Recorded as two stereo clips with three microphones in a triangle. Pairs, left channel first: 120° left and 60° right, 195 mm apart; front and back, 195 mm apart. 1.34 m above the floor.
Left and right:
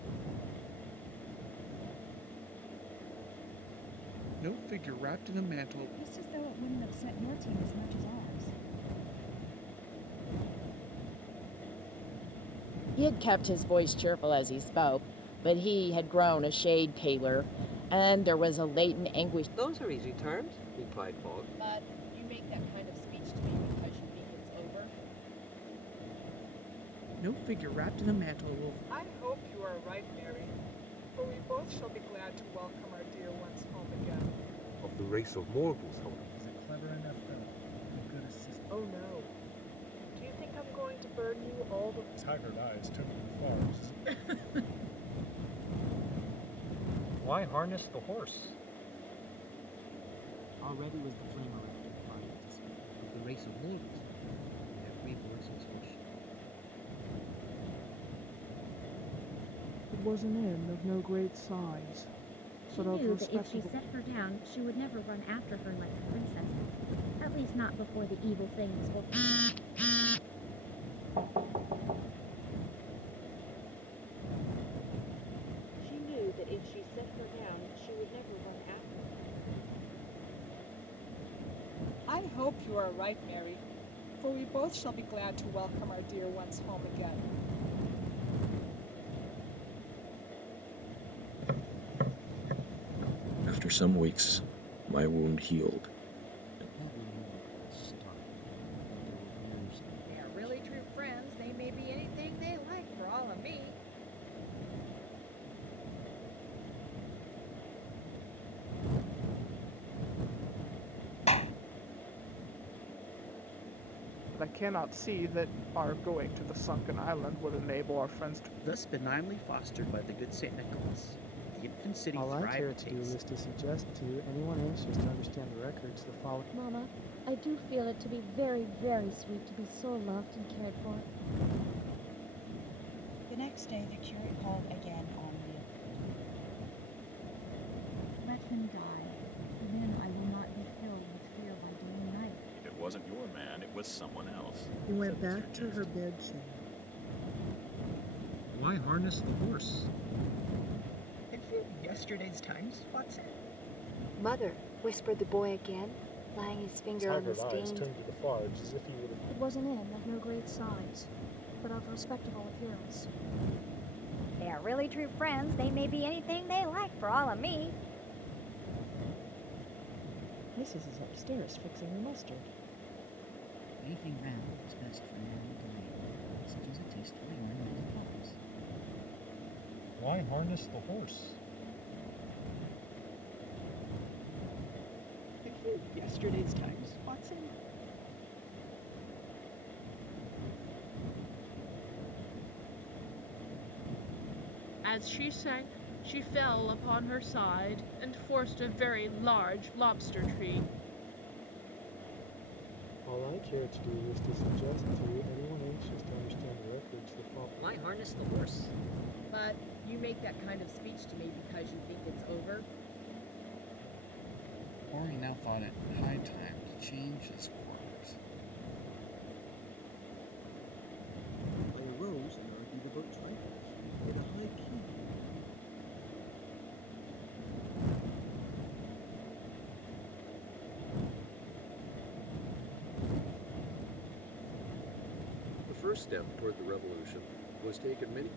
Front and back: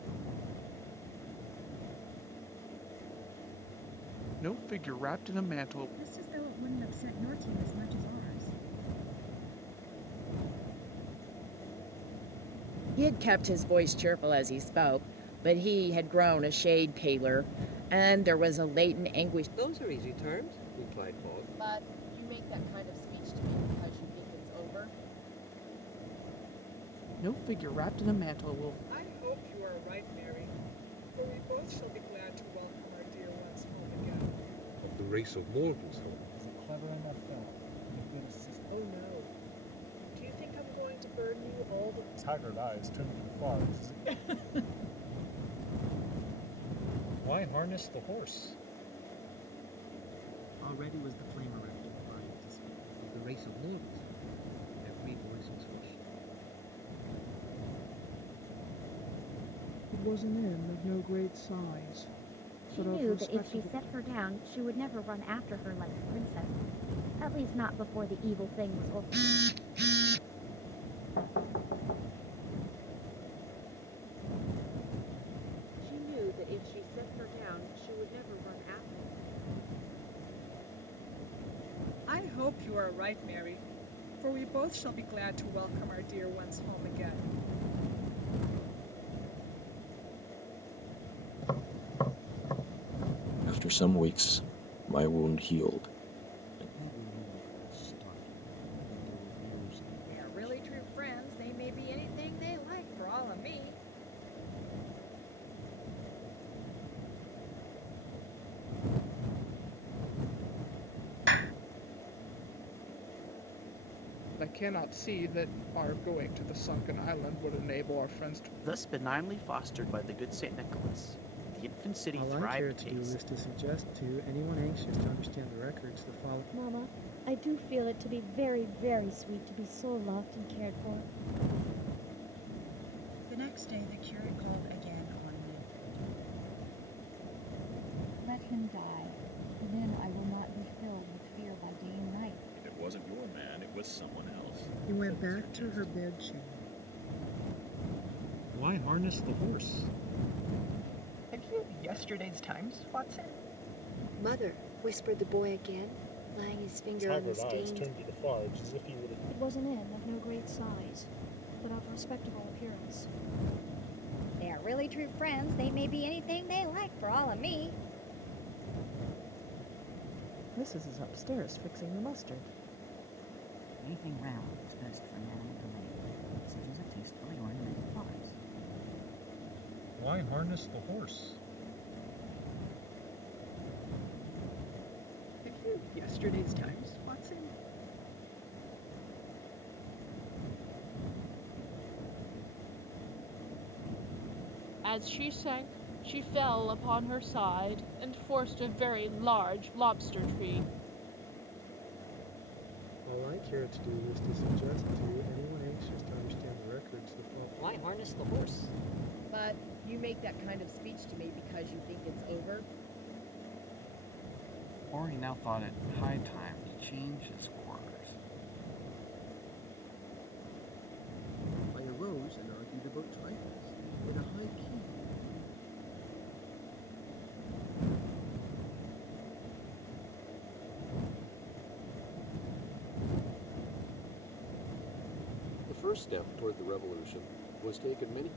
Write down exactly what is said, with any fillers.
No figure wrapped in a mantle. Just as though it wouldn't upset your team as much as ours. He had kept his voice cheerful as he spoke, but he had grown a shade paler, and there was a latent anguish. Those are easy terms, replied Fogg. But you make that kind of speech to me because you think it's over? No figure wrapped in a mantle will... I hope you are right, Mary, for we both shall be glad to welcome our dear ones home again. Of the race of mortals home. He's a clever enough fellow, and a good assistant. Oh no. Do you think I'm going to burden you all the... His haggard eyes took me far. Why harness the horse? Already was the flame around him trying to speak. Of the race of mortals. Every voice was hushed. It was an inn of no great size. She knew that if she set her down, she would never run after her like a princess. At least not before the evil thing was open. She knew that if she set her down, she would never run after her. I hope you are right, Mary, for we both shall be glad to welcome our dear ones home again. After some weeks, my wound healed. They are really true friends. They may be anything they like for all of me. I cannot see that our going to the sunken island would enable our friends to... Thus benignly fostered by the good Saint Nicholas, the infant city All thrived. All I care to do is to suggest to anyone anxious to understand the records the following. Mama, I do feel it to be very, very sweet to be so loved and cared for. The next day, the curate called again on Leopold. Let him die. Then I will not be filled with fear by day and night. If it wasn't your man, it was someone else. He went back to her bedchamber. Why harness the horse? Have you yesterday's Times, Watson? Mother, whispered the boy again, laying his finger on the stained... His eyes turned to the forge as if he would have... It was an inn of no great size, but of respectable appearance. They are really true friends. They may be anything they like for all of me. Missus is upstairs fixing the mustard. Anything round is best for Madame Delaney, such as a tastefully ornamented vase. Why harness the horse? Have you yesterday's Times, Watson? As she sank, she fell upon her side and forced a very large lobster tree. All I care to do is to suggest to anyone anxious to understand the records the following. Why harness the horse? But you make that kind of speech to me because you think it's over? Or he now thought it high time to change his quarters. I arose and argued about trifles in a high key. The first step toward the revolution was taken many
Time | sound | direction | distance
4.4 | a woman speaking | 85° right | ?
6.0 | a woman speaking | 170° left | ?
13.0 | a woman speaking | 175° left | ?
19.6 | a man speaking | 35° left | ?
21.6 | a woman speaking | 110° right | ?
27.2 | a woman speaking | 65° right | ?
28.9 | a woman speaking | 145° right | ?
34.8 | a man speaking | 165° right | ?
36.4 | a man speaking | 120° left | ?
38.7 | a woman speaking | 140° right | ?
42.1 | a man speaking | 105° left | ?
44.0 | a giggle | 55° right | ?
47.2 | a man speaking | 40° left | ?
50.6 | a man speaking | straight ahead | ?
53.0 | a man speaking | 155° left | ?
59.9 | a woman speaking | 15° left | ?
62.7 | a woman speaking | 100° left | ?
69.1 | a phone buzzing | 160° right | ?
71.2 | knocking | 10° right | ?
75.8 | a woman speaking | 170° left | ?
82.1 | a woman speaking | straight behind | ?
91.4 | tapping | 70° right | ?
93.5 | a man speaking | 60° right | ?
96.8 | a man speaking | 55° left | ?
100.1 | a woman speaking | 30° right | ?
111.3 | a clap | 175° left | ?
114.3 | a woman speaking | 15° left | ?
118.6 | a man speaking | 90° left | ?
122.2 | a man speaking | 170° right | ?
126.5 | a woman speaking | 125° right | ?
133.3 | a woman speaking | 175° left | ?
138.2 | a woman speaking | 140° left | ?
142.6 | a man speaking | 150° right | ?
144.9 | a woman speaking | 15° left | ?
148.6 | a man speaking | 135° left | ?
151.3 | a man speaking | 95° left | ?
154.2 | a woman speaking | 155° right | ?
157.0 | a man speaking | 55° left | ?
159.3 | a woman speaking | 50° left | ?
164.4 | a woman speaking | 40° left | ?
170.6 | a woman speaking | 105° right | ?
173.8 | a man speaking | 75° left | ?
180.0 | a man speaking | 165° left | ?
185.4 | a man speaking | 10° right | ?
194.8 | a woman speaking | 120° left | ?
203.1 | a man speaking | 170° left | ?
207.6 | a man speaking | 50° right | ?
209.3 | a woman speaking | 140° left | ?
214.9 | a man speaking | 80° left | ?
221.7 | a man speaking | 65° left | ?
235.7 | a man speaking | 60° right | ?